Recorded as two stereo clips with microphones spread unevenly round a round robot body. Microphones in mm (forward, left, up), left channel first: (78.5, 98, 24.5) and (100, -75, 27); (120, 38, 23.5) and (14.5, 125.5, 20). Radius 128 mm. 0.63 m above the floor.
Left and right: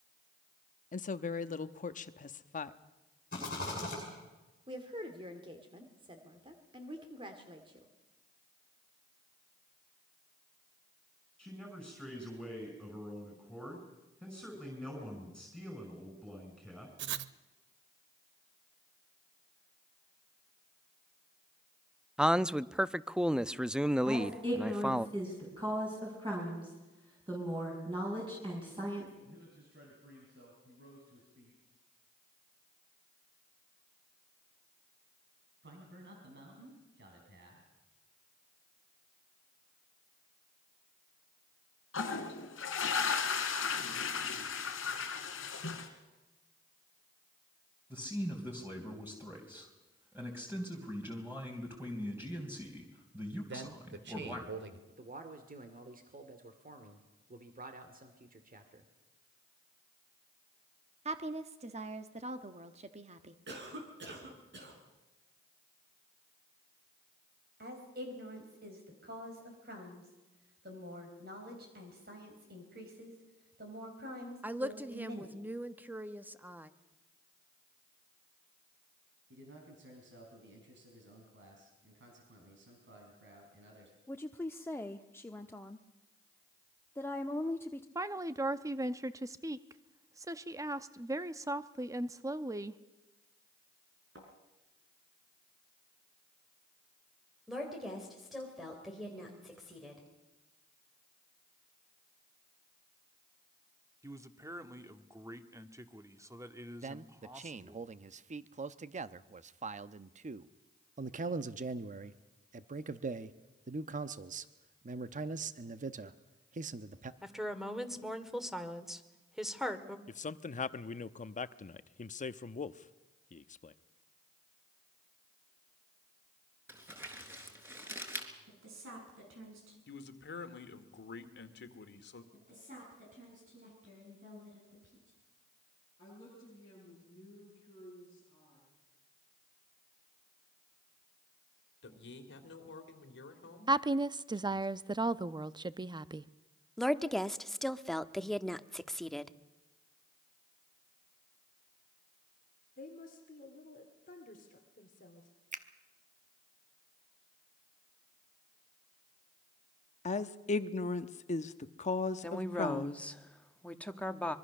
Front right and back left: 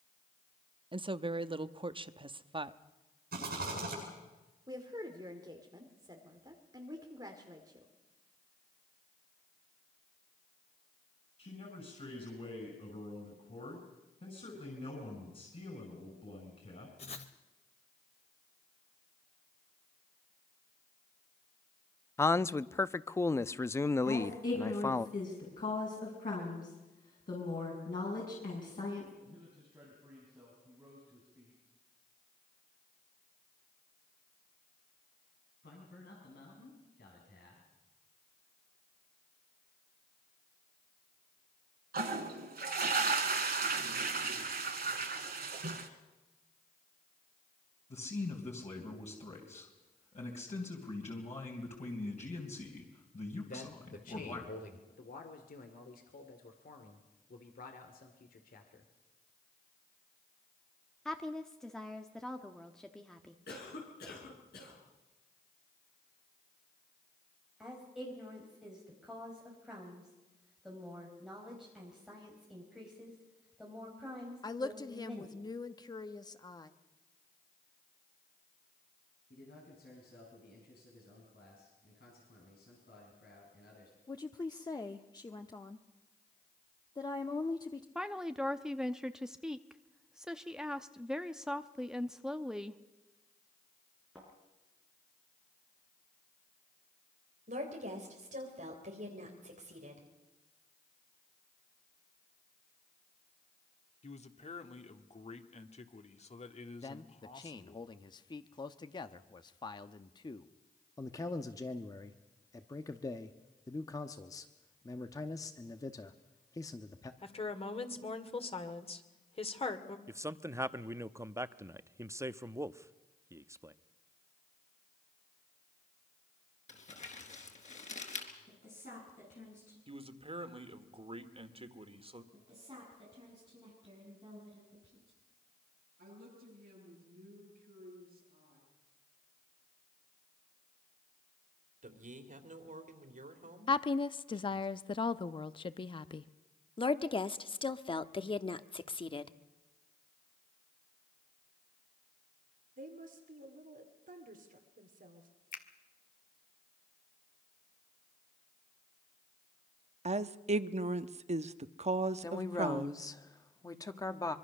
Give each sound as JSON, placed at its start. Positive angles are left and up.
{"t": 0.9, "sound": "a woman speaking", "azimuth_deg": 105, "distance_m": 0.8}
{"t": 3.3, "sound": "a rattle", "azimuth_deg": 155, "distance_m": 8.0}
{"t": 4.7, "sound": "a woman speaking", "azimuth_deg": -150, "distance_m": 2.0}
{"t": 11.4, "sound": "a man speaking", "azimuth_deg": 0, "distance_m": 5.5}
{"t": 17.0, "sound": "writing", "azimuth_deg": -100, "distance_m": 0.6}
{"t": 22.2, "sound": "a man speaking", "azimuth_deg": 0, "distance_m": 0.5}
{"t": 24.1, "sound": "a woman speaking", "azimuth_deg": -20, "distance_m": 6.5}
{"t": 29.2, "sound": "a man speaking", "azimuth_deg": -135, "distance_m": 4.5}
{"t": 35.6, "sound": "a man speaking", "azimuth_deg": -65, "distance_m": 4.5}
{"t": 41.9, "sound": "a toilet flushing", "azimuth_deg": 135, "distance_m": 2.0}
{"t": 47.9, "sound": "a man speaking", "azimuth_deg": -5, "distance_m": 3.5}
{"t": 53.5, "sound": "a man speaking", "azimuth_deg": -75, "distance_m": 2.5}
{"t": 54.9, "sound": "a man speaking", "azimuth_deg": -45, "distance_m": 2.0}
{"t": 61.0, "sound": "a woman speaking", "azimuth_deg": -125, "distance_m": 1.1}
{"t": 63.5, "sound": "a cough", "azimuth_deg": -65, "distance_m": 7.5}
{"t": 67.6, "sound": "a woman speaking", "azimuth_deg": -130, "distance_m": 4.5}
{"t": 74.4, "sound": "a woman speaking", "azimuth_deg": -10, "distance_m": 1.2}
{"t": 79.3, "sound": "a man speaking", "azimuth_deg": -75, "distance_m": 5.0}
{"t": 84.1, "sound": "a woman speaking", "azimuth_deg": 20, "distance_m": 1.1}
{"t": 88.0, "sound": "a woman speaking", "azimuth_deg": -140, "distance_m": 0.6}
{"t": 94.2, "sound": "a thud", "azimuth_deg": -130, "distance_m": 4.0}
{"t": 97.5, "sound": "a woman speaking", "azimuth_deg": -170, "distance_m": 3.5}
{"t": 104.0, "sound": "a man speaking", "azimuth_deg": -10, "distance_m": 1.8}
{"t": 106.8, "sound": "a man speaking", "azimuth_deg": -80, "distance_m": 0.7}
{"t": 111.0, "sound": "a man speaking", "azimuth_deg": -100, "distance_m": 0.7}
{"t": 117.2, "sound": "a woman speaking", "azimuth_deg": 5, "distance_m": 2.0}
{"t": 120.1, "sound": "a man speaking", "azimuth_deg": 75, "distance_m": 0.8}
{"t": 126.7, "sound": "crumpling", "azimuth_deg": -5, "distance_m": 4.0}
{"t": 128.5, "sound": "a woman speaking", "azimuth_deg": -100, "distance_m": 7.5}
{"t": 129.9, "sound": "a man speaking", "azimuth_deg": 95, "distance_m": 1.8}
{"t": 132.3, "sound": "a woman speaking", "azimuth_deg": -145, "distance_m": 6.5}
{"t": 136.0, "sound": "a woman speaking", "azimuth_deg": 175, "distance_m": 9.5}
{"t": 141.8, "sound": "a man speaking", "azimuth_deg": 120, "distance_m": 2.5}
{"t": 143.7, "sound": "a woman speaking", "azimuth_deg": -35, "distance_m": 0.6}
{"t": 146.8, "sound": "a woman speaking", "azimuth_deg": 10, "distance_m": 1.1}
{"t": 152.8, "sound": "a woman speaking", "azimuth_deg": 140, "distance_m": 2.0}
{"t": 155.5, "sound": "a finger snap", "azimuth_deg": -40, "distance_m": 1.4}
{"t": 160.1, "sound": "a woman speaking", "azimuth_deg": 135, "distance_m": 0.8}
{"t": 162.2, "sound": "a woman speaking", "azimuth_deg": 20, "distance_m": 1.6}